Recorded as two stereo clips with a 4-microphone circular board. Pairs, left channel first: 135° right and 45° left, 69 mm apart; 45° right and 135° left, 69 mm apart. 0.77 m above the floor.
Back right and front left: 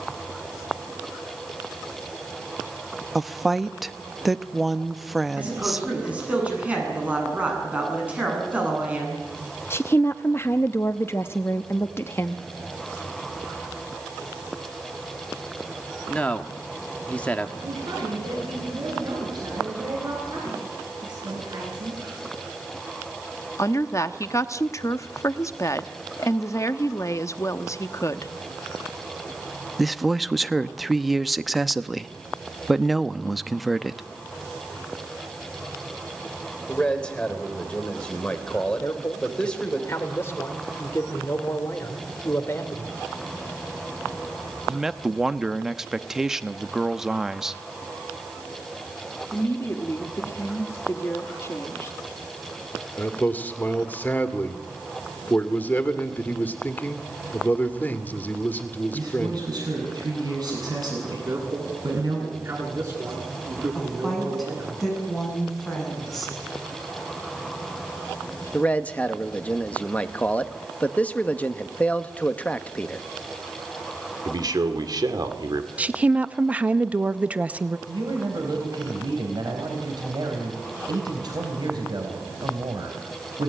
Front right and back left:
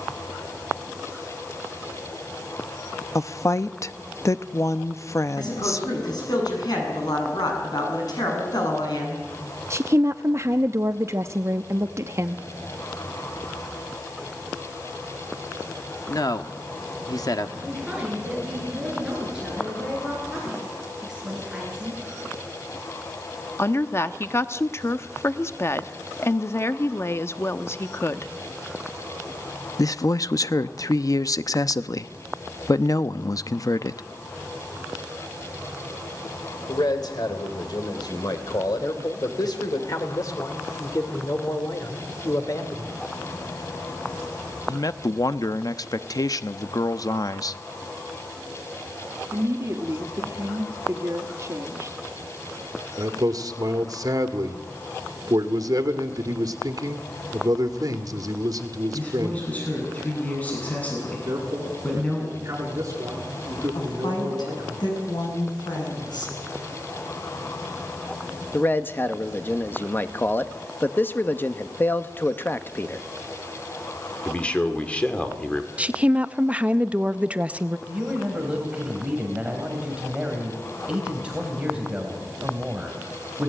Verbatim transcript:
A fight that won friends. I suppose Ruth has filled your head with a lot of rot about what a terrible fellow I am. She came out from behind the door of the dressing room and looked at him. No, he said up. Under that, he got some turf for his bed, and there he lay as well as he could. This voice was heard three years successively, but no one was converted. The Reds had a religion, as you might call it, careful, but this with having this one, you give me no more land. You abandon me. He met the wonder and expectation of the girl's eyes. Immediately, the king's figure changed. Athos smiled sadly, for it was evident that he was thinking of other things as he listened to his friend. His voice was heard three years successively, but no one covered this one. You give me no more land. That won friends. The Reds had a religion, as you might call it, but this religion had failed to attract Peter. To be sure we shall, he replied. She came out from behind the door of the dressing room. You remember little Kitty Eden that I wanted you to marry eight and twenty years ago, or more.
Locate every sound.
3.1 s a woman speaking: 40° right, 0.7 m
5.4 s a man speaking: 25° right, 8.5 m
9.7 s a woman speaking: 175° left, 0.8 m
16.1 s a man speaking: 65° right, 1.4 m
17.6 s a woman speaking: 55° left, 9.5 m
23.6 s a woman speaking: 95° right, 0.9 m
29.8 s a man speaking: 45° right, 0.8 m
36.7 s a man speaking: 60° right, 3.5 m
38.8 s a man speaking: 80° right, 3 m
44.7 s a man speaking: 40° right, 0.8 m
49.3 s a woman speaking: 175° left, 1.8 m
53.0 s a man speaking: 160° left, 2.0 m
58.9 s a man speaking: 25° left, 8.5 m
61.2 s a man speaking: 90° left, 9 m
63.8 s a woman speaking: 45° right, 9 m
68.5 s a man speaking: 80° right, 1.1 m
74.2 s a man speaking: 25° left, 2 m
75.8 s a woman speaking: 90° left, 0.7 m
77.9 s a man speaking: 60° left, 3.5 m